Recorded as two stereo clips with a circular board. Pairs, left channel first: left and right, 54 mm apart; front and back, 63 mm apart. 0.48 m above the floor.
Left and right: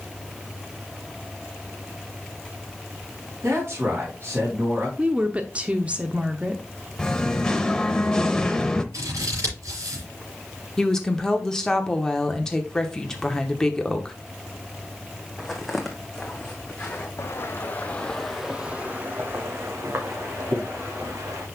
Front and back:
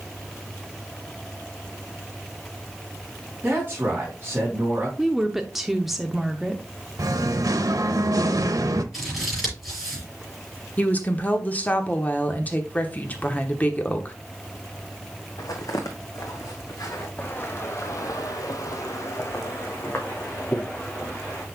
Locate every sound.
3.4 s a woman speaking: 125° right, 3.5 m
5.0 s a woman speaking: 100° right, 0.7 m
7.0 s singing: 170° left, 0.7 m
8.9 s scissors: 90° right, 5 m
10.8 s a woman speaking: 25° left, 1.0 m
15.4 s footsteps: 5° right, 1.5 m; by 17.1 s 20° left, 2 m
17.2 s footsteps: 55° left, 1.5 m; by 21.4 s 65° right, 3.5 m